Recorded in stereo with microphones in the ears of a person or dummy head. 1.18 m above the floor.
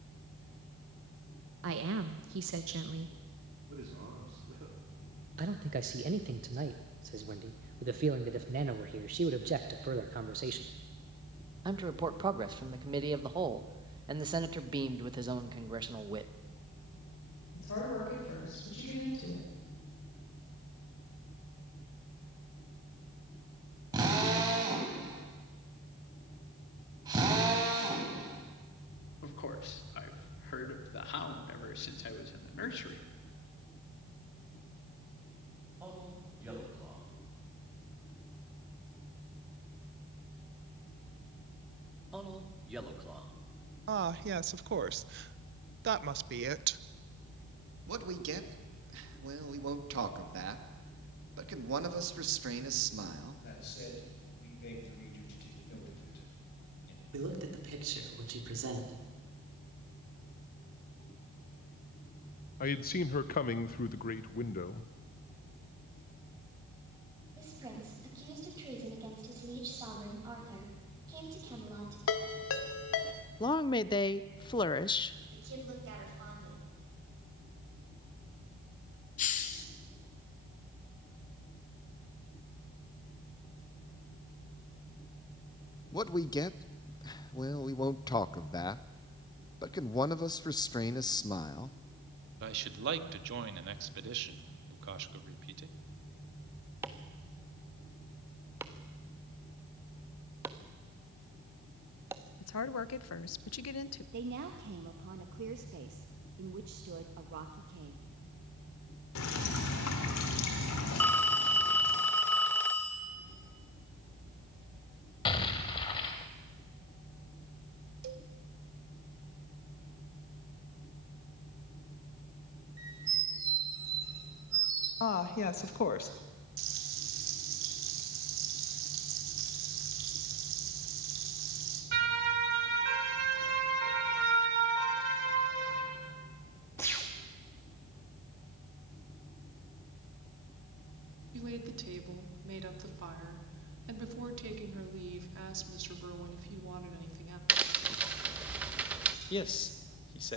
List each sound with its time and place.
1.6 s a woman speaking: 70° right (ahead or behind), 1.2 m
3.7 s a man speaking: 70° right (ahead or behind), 3 m
5.4 s a man speaking: 45° right (ahead or behind), 1.0 m
11.7 s a man speaking: 25° right (ahead or behind), 1.3 m
17.5 s a woman speaking: 70° left (ahead or behind), 4.5 m
23.9 s a drill: 20° right (ahead or behind), 5 m
29.2 s a man speaking: 65° left (ahead or behind), 2 m
35.8 s a man speaking: 10° right (ahead or behind), 7 m
42.1 s a man speaking: centre (ahead or behind), 2.5 m
43.9 s a woman speaking: 55° right (ahead or behind), 0.7 m
47.9 s a man speaking: 70° right (ahead or behind), 2.5 m
53.4 s a man speaking: 60° left (ahead or behind), 7 m
57.1 s a man speaking: 80° right, 3.5 m
62.6 s a man speaking: 45° left (ahead or behind), 0.9 m
67.4 s a woman speaking: 15° right (ahead or behind), 8 m
72.1 s a ringtone: 70° left (ahead or behind), 1.6 m
73.4 s a woman speaking: 20° left (ahead or behind), 0.6 m
75.3 s a woman speaking: 70° right (ahead or behind), 7.5 m
79.2 s a hiss: 40° left (ahead or behind), 0.8 m
85.9 s a man speaking: 15° left (ahead or behind), 0.5 m
92.4 s a man speaking: 60° right (ahead or behind), 1.5 m
96.8 s chopping: 15° right (ahead or behind), 1.1 m
102.4 s a woman speaking: 80° left, 0.9 m
104.1 s a woman speaking: 55° right (ahead or behind), 1.2 m
109.2 s dripping: 80° left, 2.5 m
111.0 s a phone ringing: 10° left (ahead or behind), 0.6 m
115.2 s an explosion: 30° left (ahead or behind), 1.6 m
118.0 s a cowbell: 55° right (ahead or behind), 1.4 m
122.8 s a squeak: 20° right (ahead or behind), 2.5 m
125.0 s a woman speaking: 50° left (ahead or behind), 1.2 m
126.6 s frying: 80° right, 3.5 m
131.9 s a siren: 55° right (ahead or behind), 7.5 m; by 135.8 s 70° right (ahead or behind), 11 m
136.8 s a gunshot: 15° left (ahead or behind), 2 m
141.3 s a woman speaking: 70° right (ahead or behind), 3 m
147.5 s a crack: 10° right (ahead or behind), 1.1 m
149.3 s a man speaking: 30° left (ahead or behind), 1.3 m